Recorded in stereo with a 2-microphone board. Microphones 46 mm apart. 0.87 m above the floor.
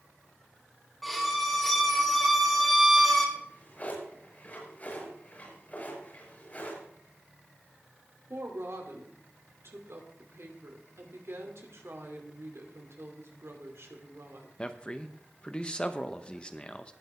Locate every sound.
1.0 s a violin: 5° left (ahead or behind), 3 m
3.4 s a drawer: 40° left (ahead or behind), 6 m
8.3 s a woman speaking: 70° right (ahead or behind), 2.5 m
14.6 s a man speaking: 20° left (ahead or behind), 0.8 m